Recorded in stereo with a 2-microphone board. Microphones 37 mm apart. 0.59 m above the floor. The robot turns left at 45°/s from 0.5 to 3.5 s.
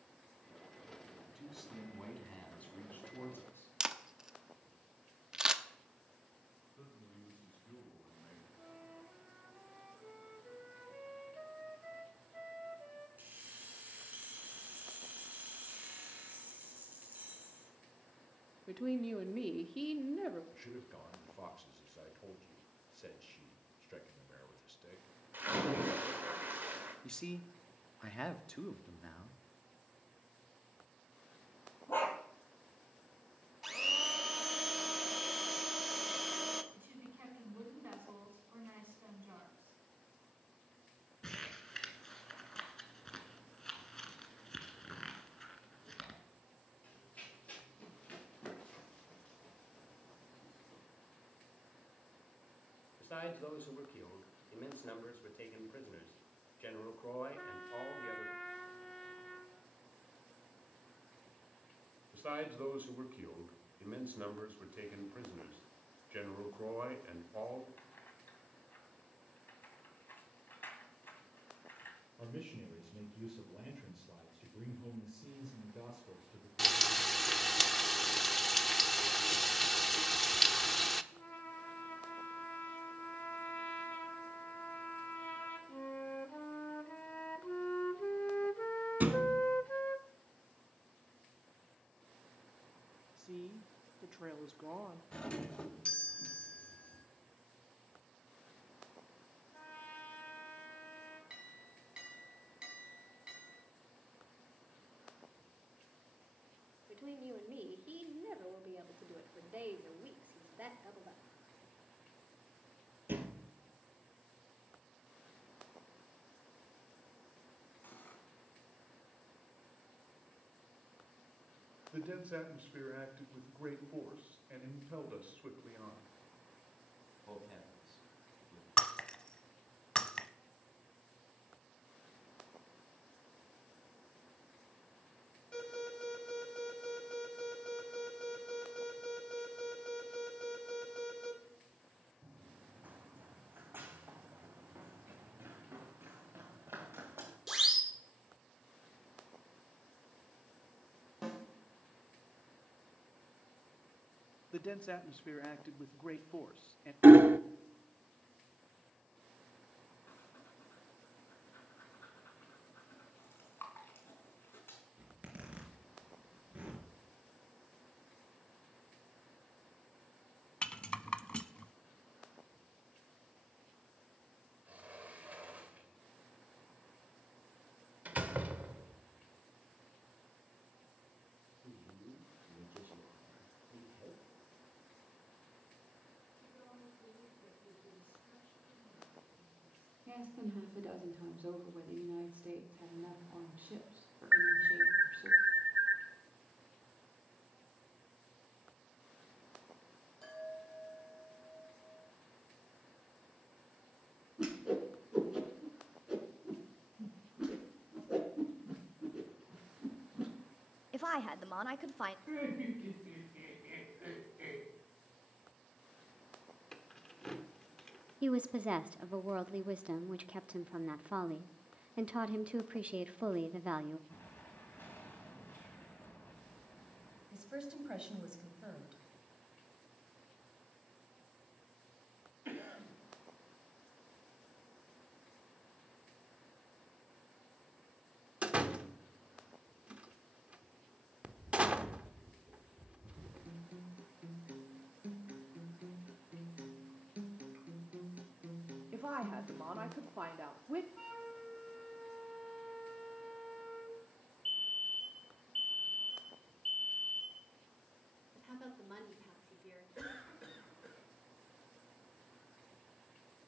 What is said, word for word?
Two slim white hands reach towards us. Doesn't use his jewel and make it. Between you and me, he never should have gone to Fox's, as I told you, said she, striking the bear with a stick. You see, I have two of them now. It should be kept in wooden vessels or nice stone jars. Besides those who were killed, immense numbers were taken prisoners. General Croy and all the other... Besides those who were killed, immense numbers were taken prisoners. General Croy and all... Our missionaries make use of lantern slides to bring home the scenes in the Gospels to the See, the trail is gone. Between you and me, he never will be able to do it for days or weeks. He's that doubled up. The dense atmosphere acted with great force and impelled us swiftly on. Both heavens. With The dense atmosphere acted with great force and... Do you, rich as you are, need help? She could almost believe that he had been structurally murdered in less, less than half a dozen times over where the United States had enough armed ships for any shape or sort. If I had them on, I could find... He was possessed of a worldly wisdom which kept him from that folly, and taught him to appreciate fully the value. His first impression was confirmed. If I had them on, I could find out which... But how about the money, Patsy dear?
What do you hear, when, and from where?
1.4 s a man speaking: 165° right, 3.5 m; by 3.7 s 100° left, 3.5 m
3.8 s a camera shutter: 20° right (ahead or behind), 0.9 m
6.8 s a man speaking: 40° left (ahead or behind), 9.5 m
8.6 s a flute: 20° right (ahead or behind), 2.5 m
13.2 s keys jangling: 50° right (ahead or behind), 4 m
18.7 s a woman speaking: 5° left (ahead or behind), 0.9 m
20.5 s a man speaking: 5° left (ahead or behind), 1.9 m
25.3 s a splash: 65° right (ahead or behind), 2.5 m
27.0 s a man speaking: 20° left (ahead or behind), 0.8 m
31.9 s a dog barking: 75° left (ahead or behind), 4 m
33.6 s a blender: 5° right (ahead or behind), 1.2 m
36.7 s a woman speaking: 65° right (ahead or behind), 5 m
41.2 s crumpling: 15° left (ahead or behind), 1.9 m
46.8 s running footsteps: 40° left (ahead or behind), 8.5 m; by 50.8 s 15° left (ahead or behind), 8.5 m
53.0 s a man speaking: 55° left (ahead or behind), 2 m
57.4 s a trumpet: 10° left (ahead or behind), 1.1 m
62.1 s a man speaking: 50° right (ahead or behind), 2.5 m
67.8 s keys jangling: 65° left (ahead or behind), 2.5 m
72.2 s a man speaking: 10° right (ahead or behind), 2.5 m
76.6 s frying: 5° left (ahead or behind), 0.7 m
81.1 s a trumpet: 50° left (ahead or behind), 1.8 m
85.7 s a flute: 40° left (ahead or behind), 0.6 m
89.0 s a thud: 45° right (ahead or behind), 1.4 m
93.2 s a woman speaking: 20° right (ahead or behind), 0.6 m
95.1 s a doorbell: 25° left (ahead or behind), 1.1 m
99.5 s a trumpet: 50° left (ahead or behind), 2 m
101.3 s a clink: 25° right (ahead or behind), 4 m
106.9 s a woman speaking: 45° right (ahead or behind), 1.7 m
113.1 s a thud: 65° right (ahead or behind), 2 m
117.8 s cutlery clinking: 60° left (ahead or behind), 2.5 m
121.9 s a man speaking: 40° right (ahead or behind), 3 m
127.3 s a man speaking: centre (ahead or behind), 4.5 m
128.8 s breaking glass: 25° left (ahead or behind), 0.9 m
135.5 s an alarm: 25° left (ahead or behind), 6 m
142.2 s running footsteps: 35° right (ahead or behind), 1.6 m; by 147.4 s 80° right, 4 m
147.5 s a siren: 15° right (ahead or behind), 2.5 m
151.2 s a snare drum: 5° right (ahead or behind), 2.5 m
154.5 s a man speaking: 30° left (ahead or behind), 0.7 m
157.0 s hammering: 65° right (ahead or behind), 0.5 m
160.1 s breathing: 85° left, 3.5 m
165.0 s a zipper: 35° right (ahead or behind), 4 m
170.6 s a rattle: 35° left (ahead or behind), 0.7 m
174.7 s a sliding door: 45° right (ahead or behind), 2 m
178.1 s a door slam: 50° right (ahead or behind), 1.1 m
181.6 s a man speaking: 65° right (ahead or behind), 2.5 m
186.4 s a woman speaking: 45° left (ahead or behind), 7.5 m
190.1 s a woman speaking: 45° right (ahead or behind), 1.9 m
194.3 s an alarm: 50° right (ahead or behind), 1.3 m
200.2 s a chime: 10° left (ahead or behind), 9 m
204.4 s a whoosh: 20° right (ahead or behind), 5 m
210.9 s a woman speaking: 5° left (ahead or behind), 0.6 m
212.3 s laughter: 40° right (ahead or behind), 4 m
216.7 s keys jangling: 15° left (ahead or behind), 1.3 m
218.2 s a woman speaking: 35° right (ahead or behind), 0.7 m
224.1 s an explosion: 70° left (ahead or behind), 3.5 m
227.3 s a woman speaking: 20° right (ahead or behind), 3 m
232.4 s a cough: 75° right (ahead or behind), 4 m
238.4 s a door slam: 35° right (ahead or behind), 1.0 m
243.4 s a guitar: 40° right (ahead or behind), 2.5 m
248.9 s a woman speaking: 45° right (ahead or behind), 0.9 m
251.0 s a flute: 5° right (ahead or behind), 3 m
254.4 s a fire alarm: 25° left (ahead or behind), 2.0 m
258.4 s a woman speaking: centre (ahead or behind), 1.9 m
259.9 s a cough: 5° left (ahead or behind), 7 m